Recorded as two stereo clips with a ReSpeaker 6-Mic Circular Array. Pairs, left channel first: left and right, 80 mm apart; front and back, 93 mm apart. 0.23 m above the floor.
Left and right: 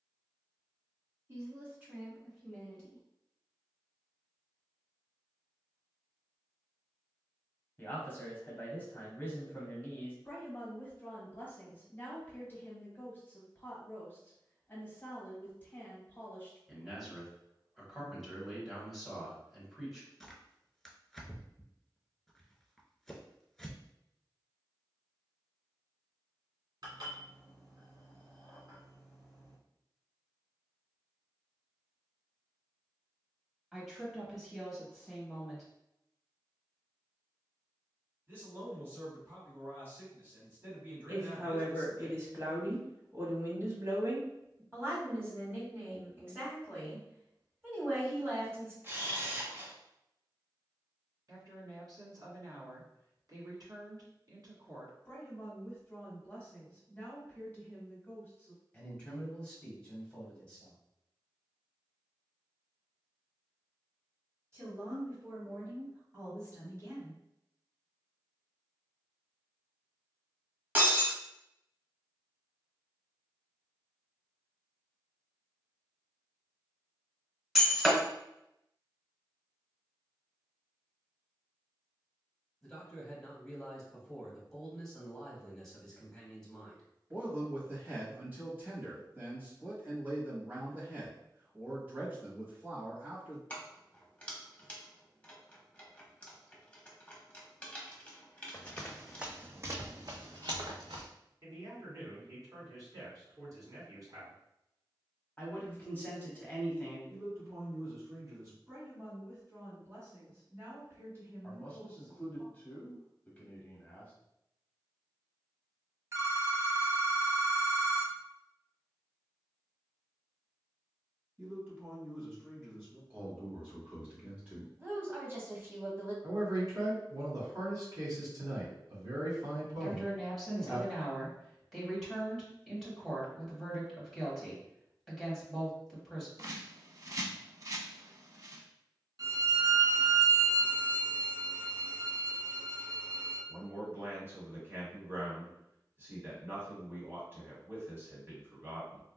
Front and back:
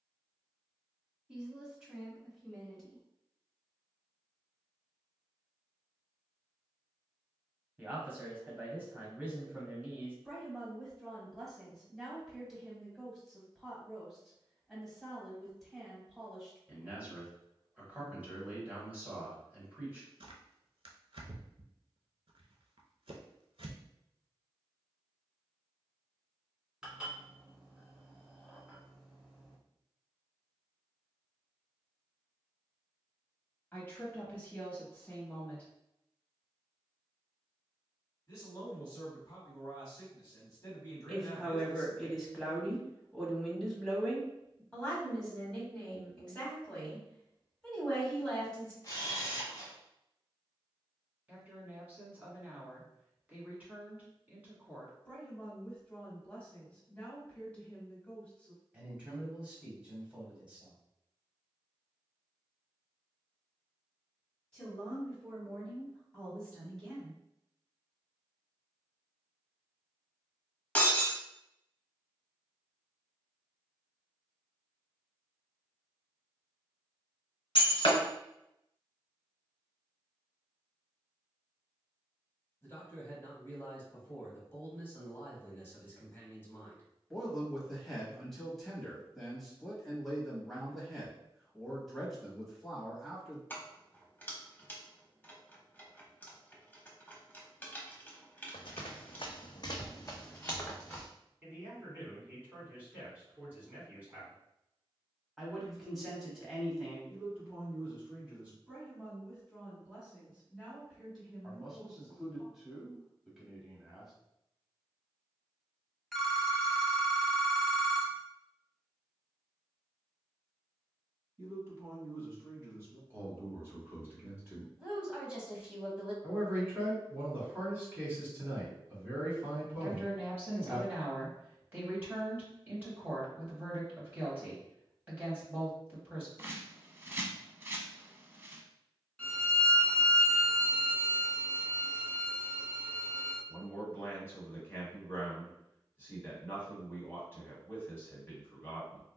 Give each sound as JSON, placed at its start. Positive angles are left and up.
{"t": 1.3, "sound": "a woman speaking", "azimuth_deg": -105, "distance_m": 1.2}
{"t": 7.8, "sound": "a man speaking", "azimuth_deg": 130, "distance_m": 1.1}
{"t": 10.2, "sound": "a woman speaking", "azimuth_deg": 95, "distance_m": 1.3}
{"t": 16.7, "sound": "a man speaking", "azimuth_deg": -170, "distance_m": 1.2}
{"t": 20.2, "sound": "tearing paper", "azimuth_deg": 175, "distance_m": 0.6}
{"t": 26.8, "sound": "dishes clattering", "azimuth_deg": -100, "distance_m": 1.7}
{"t": 33.7, "sound": "a woman speaking", "azimuth_deg": -10, "distance_m": 1.0}
{"t": 38.3, "sound": "a man speaking", "azimuth_deg": -45, "distance_m": 1.3}
{"t": 41.1, "sound": "a woman speaking", "azimuth_deg": -85, "distance_m": 1.1}
{"t": 44.7, "sound": "a woman speaking", "azimuth_deg": -70, "distance_m": 1.7}
{"t": 48.8, "sound": "a camera shutter", "azimuth_deg": -40, "distance_m": 0.9}
{"t": 51.3, "sound": "a woman speaking", "azimuth_deg": -110, "distance_m": 1.6}
{"t": 55.0, "sound": "a woman speaking", "azimuth_deg": 55, "distance_m": 1.1}
{"t": 58.7, "sound": "a man speaking", "azimuth_deg": 130, "distance_m": 1.4}
{"t": 64.5, "sound": "a woman speaking", "azimuth_deg": -80, "distance_m": 1.6}
{"t": 70.8, "sound": "breaking glass", "azimuth_deg": -55, "distance_m": 0.7}
{"t": 77.5, "sound": "breaking glass", "azimuth_deg": -5, "distance_m": 1.2}
{"t": 82.6, "sound": "a man speaking", "azimuth_deg": 15, "distance_m": 1.1}
{"t": 87.1, "sound": "a man speaking", "azimuth_deg": -80, "distance_m": 1.0}
{"t": 93.5, "sound": "keys jangling", "azimuth_deg": 40, "distance_m": 0.8}
{"t": 98.5, "sound": "running footsteps", "azimuth_deg": 20, "distance_m": 0.8}
{"t": 101.4, "sound": "a man speaking", "azimuth_deg": -115, "distance_m": 1.9}
{"t": 105.4, "sound": "a man speaking", "azimuth_deg": 95, "distance_m": 1.1}
{"t": 107.1, "sound": "a man speaking", "azimuth_deg": -110, "distance_m": 1.9}
{"t": 108.7, "sound": "a woman speaking", "azimuth_deg": -85, "distance_m": 1.8}
{"t": 111.4, "sound": "a man speaking", "azimuth_deg": 105, "distance_m": 0.9}
{"t": 116.1, "sound": "a phone ringing", "azimuth_deg": -90, "distance_m": 0.7}
{"t": 121.4, "sound": "a man speaking", "azimuth_deg": -135, "distance_m": 1.6}
{"t": 123.1, "sound": "a man speaking", "azimuth_deg": -140, "distance_m": 1.7}
{"t": 124.8, "sound": "a woman speaking", "azimuth_deg": -110, "distance_m": 1.1}
{"t": 126.2, "sound": "a man speaking", "azimuth_deg": -115, "distance_m": 1.8}
{"t": 129.8, "sound": "a woman speaking", "azimuth_deg": -175, "distance_m": 1.3}
{"t": 136.4, "sound": "a bird", "azimuth_deg": -120, "distance_m": 0.5}
{"t": 139.2, "sound": "a violin", "azimuth_deg": -80, "distance_m": 1.7}
{"t": 143.5, "sound": "a man speaking", "azimuth_deg": -50, "distance_m": 1.4}